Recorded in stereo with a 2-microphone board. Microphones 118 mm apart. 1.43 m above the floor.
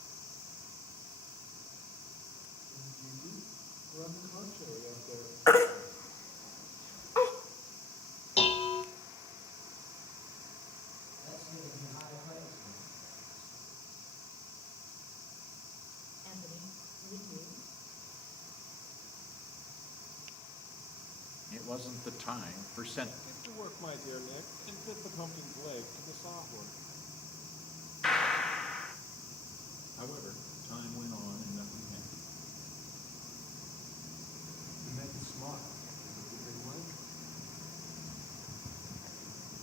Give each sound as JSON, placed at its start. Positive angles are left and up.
{"t": 2.7, "sound": "a man speaking", "side_deg": 65, "distance_m": 3.5}
{"t": 5.5, "sound": "a baby crying", "side_deg": 25, "distance_m": 1.1}
{"t": 8.4, "sound": "dishes clattering", "side_deg": 60, "distance_m": 0.9}
{"t": 11.2, "sound": "a man speaking", "side_deg": 45, "distance_m": 8.5}
{"t": 16.2, "sound": "a woman speaking", "side_deg": 30, "distance_m": 4.0}
{"t": 21.5, "sound": "a man speaking", "side_deg": 0, "distance_m": 1.4}
{"t": 23.2, "sound": "a man speaking", "side_deg": 60, "distance_m": 1.3}
{"t": 28.0, "sound": "a gunshot", "side_deg": 5, "distance_m": 1.2}
{"t": 30.0, "sound": "a man speaking", "side_deg": 50, "distance_m": 1.8}
{"t": 34.9, "sound": "a man speaking", "side_deg": 15, "distance_m": 3.5}